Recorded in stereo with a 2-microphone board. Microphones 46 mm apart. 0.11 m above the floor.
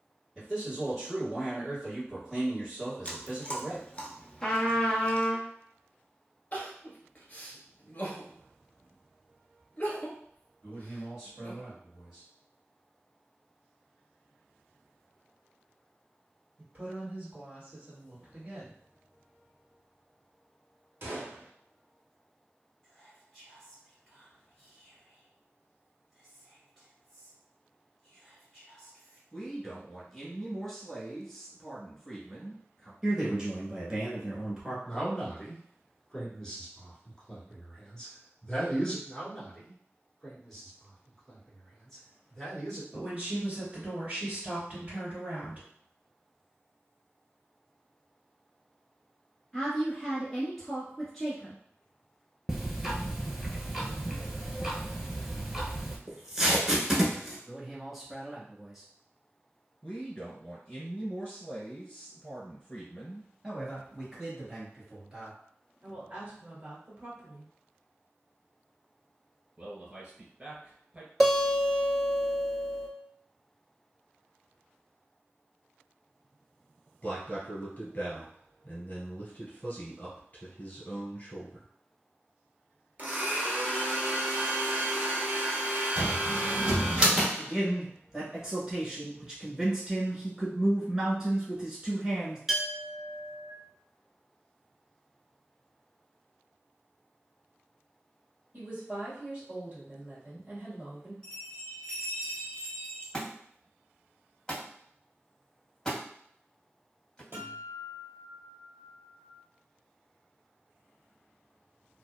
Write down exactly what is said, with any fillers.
If this is all true, why on earth are you proclaiming yourself as a physical wreck? No. No. Go with him all spread out, boys. He put on his glasses and looked again. We don't want any more slaves, pardon, freedmen. Here they were joined by a band of their own property. How naughty, cried Missus Boffin, clapping her hands. That is, how naughty, cried Missus Boffin, clapping her hands. That is. But when she was at the door, she stopped and turned around. Have you had any talk with Jacob? Go at him all sprouted out, boys. We don't want any more slaves, pardon, freedmen. However, we cleared the bank before dark. I will ask him about the property. Well, if I speak back, pipe. Black Doctor looked at Bao, and then lifted Fuzzy up to his own shoulder. In that exultation which convinced him he could move mountains with his two hands. He was five years older than Levin and had long been...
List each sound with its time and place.
0.3 s a man speaking: 15° right (ahead or behind), 1.8 m
3.0 s chewing: 30° left (ahead or behind), 0.5 m
4.4 s a trumpet: 10° left (ahead or behind), 0.7 m
6.5 s crying: 35° left (ahead or behind), 0.7 m
10.6 s a man speaking: 15° right (ahead or behind), 1.6 m
16.6 s a woman speaking: 30° right (ahead or behind), 1.9 m
21.0 s a gunshot: 55° right (ahead or behind), 0.8 m
22.8 s whispering: centre (ahead or behind), 2.0 m
29.3 s a man speaking: 5° left (ahead or behind), 1.1 m
33.0 s a man speaking: 15° right (ahead or behind), 1.0 m
34.9 s a man speaking: 10° left (ahead or behind), 1.1 m
39.1 s a man speaking: 5° left (ahead or behind), 1.5 m
42.9 s a woman speaking: 35° right (ahead or behind), 1.9 m
49.5 s a woman speaking: centre (ahead or behind), 1.1 m
52.5 s ticking: 10° right (ahead or behind), 0.5 m
56.1 s tape being pulled: 10° right (ahead or behind), 0.7 m
57.5 s a man speaking: 5° right (ahead or behind), 1.1 m
59.8 s a man speaking: 30° left (ahead or behind), 1.7 m
63.4 s a man speaking: 15° right (ahead or behind), 1.5 m
65.8 s a woman speaking: 45° right (ahead or behind), 1.4 m
69.6 s a man speaking: 20° right (ahead or behind), 1.7 m
71.2 s a guitar: 5° left (ahead or behind), 1.1 m
77.0 s a man speaking: 35° left (ahead or behind), 1.3 m
83.0 s a blender: 45° right (ahead or behind), 0.8 m
86.0 s a cupboard door: 25° right (ahead or behind), 1.1 m
87.4 s a man speaking: 15° right (ahead or behind), 1.1 m
92.5 s a clink: 5° right (ahead or behind), 0.7 m
98.5 s a woman speaking: 35° right (ahead or behind), 1.5 m
101.2 s a bell: 25° left (ahead or behind), 0.8 m
103.1 s a thud: 10° left (ahead or behind), 1.3 m
107.3 s a guitar: 50° right (ahead or behind), 1.4 m